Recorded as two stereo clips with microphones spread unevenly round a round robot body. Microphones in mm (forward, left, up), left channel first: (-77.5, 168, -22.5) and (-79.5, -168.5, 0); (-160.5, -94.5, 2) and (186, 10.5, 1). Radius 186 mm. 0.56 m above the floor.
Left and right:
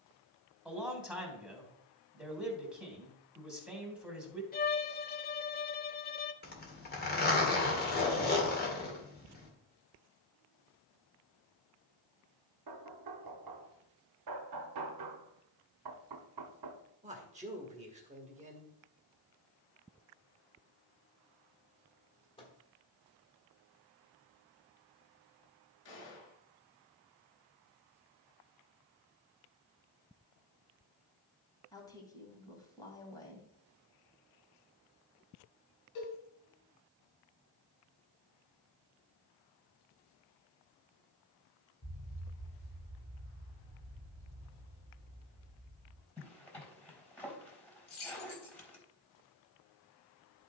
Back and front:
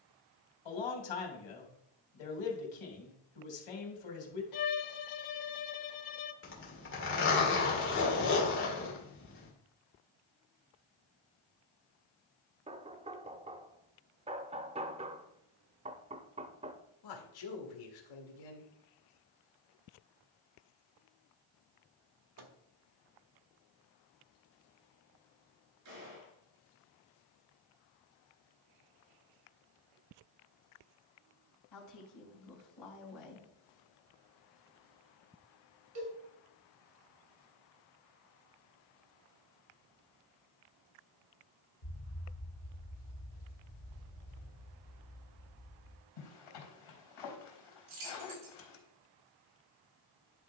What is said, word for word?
A long time ago, there lived a king who was famed for his wit. By Jove, he exclaimed again. I'll take you and we'll fly away.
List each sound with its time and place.
0.7 s a man speaking: straight behind, 3 m
4.5 s a violin: 155° left, 0.9 m
6.4 s a zipper: 145° left, 2 m
12.7 s knocking: 55° right, 0.7 m
17.0 s a man speaking: 160° right, 1.9 m
22.4 s a microwave: 20° left, 1.1 m
25.9 s a gunshot: 70° left, 4 m
31.7 s a woman speaking: 170° left, 3 m
36.0 s a cowbell: 45° left, 4 m
41.8 s an explosion: 175° left, 3.5 m
46.2 s a zipper: 175° left, 3.5 m
47.9 s keys jangling: 55° left, 4.5 m